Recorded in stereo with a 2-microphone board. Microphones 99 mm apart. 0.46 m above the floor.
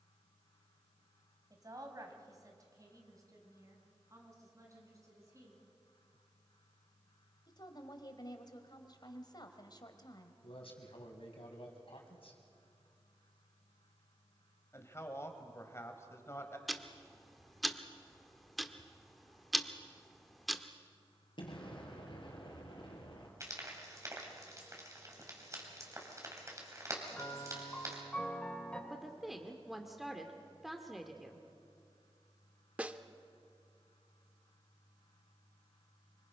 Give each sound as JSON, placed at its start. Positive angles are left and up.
{"t": 1.5, "sound": "a woman speaking", "side_deg": -40, "distance_m": 2.5}
{"t": 7.5, "sound": "a woman speaking", "side_deg": 45, "distance_m": 2.0}
{"t": 10.4, "sound": "a man speaking", "side_deg": 65, "distance_m": 3.5}
{"t": 14.7, "sound": "a man speaking", "side_deg": 25, "distance_m": 2.0}
{"t": 16.7, "sound": "ticking", "side_deg": 0, "distance_m": 0.9}
{"t": 21.4, "sound": "an explosion", "side_deg": 55, "distance_m": 4.0}
{"t": 23.4, "sound": "frying", "side_deg": -30, "distance_m": 3.5}
{"t": 27.1, "sound": "a piano", "side_deg": 10, "distance_m": 2.5}
{"t": 28.9, "sound": "a woman speaking", "side_deg": 0, "distance_m": 1.4}
{"t": 32.8, "sound": "a snare drum", "side_deg": -15, "distance_m": 0.8}